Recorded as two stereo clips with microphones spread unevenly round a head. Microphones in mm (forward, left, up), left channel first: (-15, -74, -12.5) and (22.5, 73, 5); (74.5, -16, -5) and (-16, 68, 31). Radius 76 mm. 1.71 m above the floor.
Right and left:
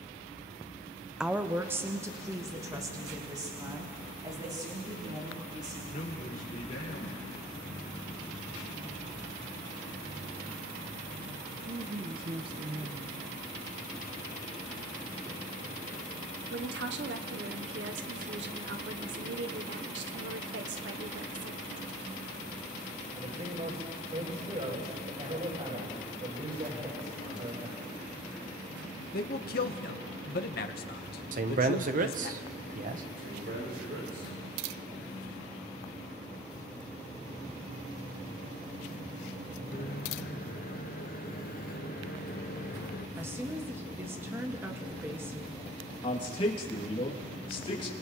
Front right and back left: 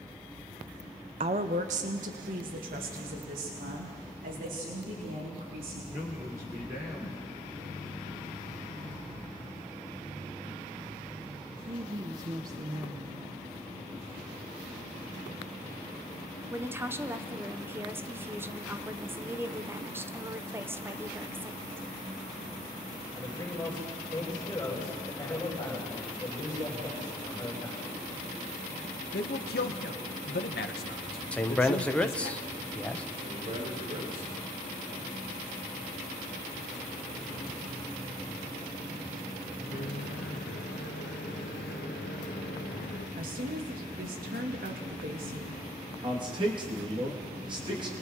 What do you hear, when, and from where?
1.2 s a woman speaking: 155° left, 0.7 m; by 5.8 s 140° left, 4.5 m
5.9 s a man speaking: 150° right, 6 m
11.7 s a woman speaking: 110° left, 0.8 m
16.5 s a woman speaking: 65° left, 1.2 m
23.1 s a man speaking: 25° left, 10 m
29.1 s a man speaking: 75° right, 1.4 m
31.3 s a man speaking: 40° left, 1.3 m
33.2 s a man speaking: 95° left, 8.5 m
39.7 s a microwave: 75° right, 1.2 m
43.2 s a woman speaking: 150° left, 2 m
46.0 s a man speaking: 160° right, 3 m